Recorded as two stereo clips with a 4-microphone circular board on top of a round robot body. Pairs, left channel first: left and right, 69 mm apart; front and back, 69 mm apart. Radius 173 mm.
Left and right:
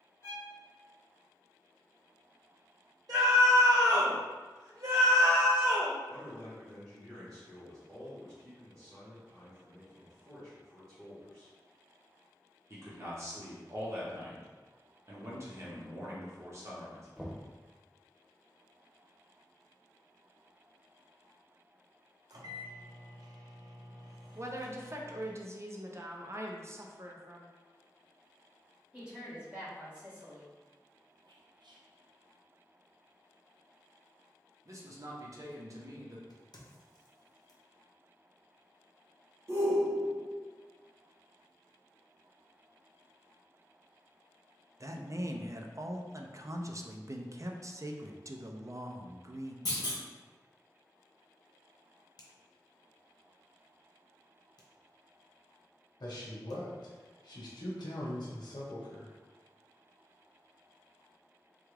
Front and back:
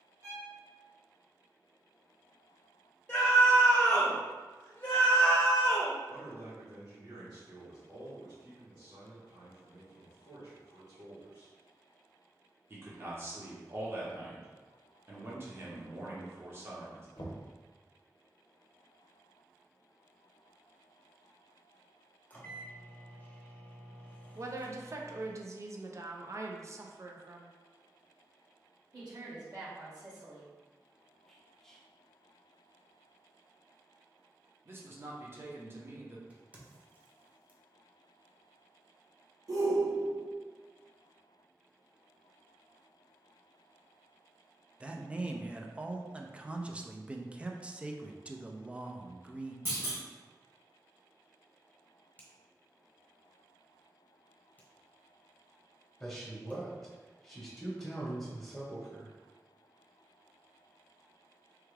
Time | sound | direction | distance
0.2 | a violin | 140° left | 0.8 m
3.1 | a scream | 55° right | 1.0 m
6.1 | a man speaking | 170° left | 1.5 m
12.7 | a man speaking | 130° right | 1.1 m
17.2 | knocking | straight ahead | 0.6 m
22.3 | a microwave | 65° right | 0.7 m
24.4 | a woman speaking | 140° right | 0.6 m
28.9 | a woman speaking | 165° right | 1.7 m
31.3 | whispering | 85° right | 0.7 m
34.6 | a man speaking | 125° right | 0.9 m
36.3 | a crack | 110° left | 0.7 m
39.5 | a shout | 140° right | 0.8 m
44.8 | a man speaking | 110° right | 0.5 m
49.6 | a clunk | 120° left | 0.8 m
52.2 | a finger snap | 65° left | 1.0 m
56.0 | a man speaking | 80° left | 0.9 m